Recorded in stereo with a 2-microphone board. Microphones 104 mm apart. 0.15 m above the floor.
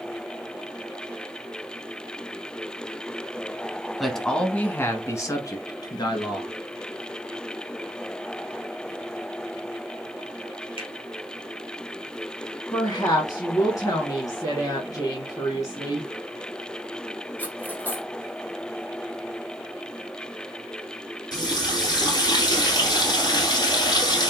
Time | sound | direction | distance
4.0 | a man speaking | centre (ahead or behind) | 1.1 m
10.8 | a finger snap | 60° left (ahead or behind) | 1.9 m
12.7 | a woman speaking | 35° left (ahead or behind) | 1.6 m
17.4 | cutlery clinking | 20° left (ahead or behind) | 1.4 m
21.3 | a running tap | 40° left (ahead or behind) | 1.8 m